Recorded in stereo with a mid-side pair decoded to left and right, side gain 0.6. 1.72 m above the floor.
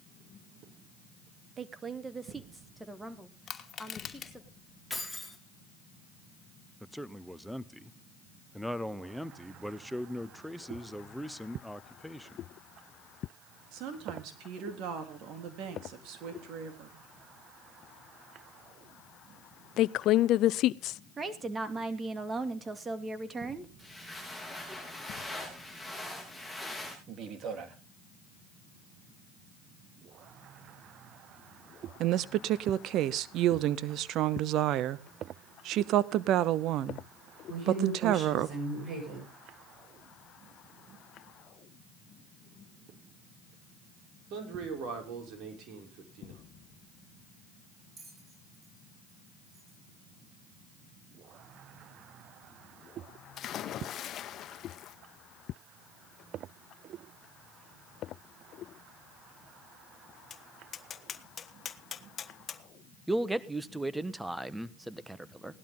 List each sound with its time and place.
1.6 s a woman speaking: 40° right, 1.1 m; by 4.5 s 5° left, 2.5 m
3.5 s crushing: 35° left, 2.5 m
4.9 s keys jangling: 5° left, 3 m
6.8 s a man speaking: straight ahead, 1.0 m
13.7 s a woman speaking: 65° right, 3.5 m
19.8 s a woman speaking: 60° left, 0.6 m
21.2 s a woman speaking: 25° right, 2.5 m
23.8 s footsteps: 5° right, 8 m
27.1 s a man speaking: 55° right, 3 m
32.0 s a woman speaking: 60° right, 0.8 m
37.5 s a woman speaking: 45° right, 9.5 m
44.3 s a man speaking: 60° right, 5.5 m
48.0 s a bell: 30° right, 7 m
53.4 s a splash: 50° left, 1.3 m
60.3 s tapping: 35° left, 1.3 m
63.1 s a man speaking: 10° right, 1.3 m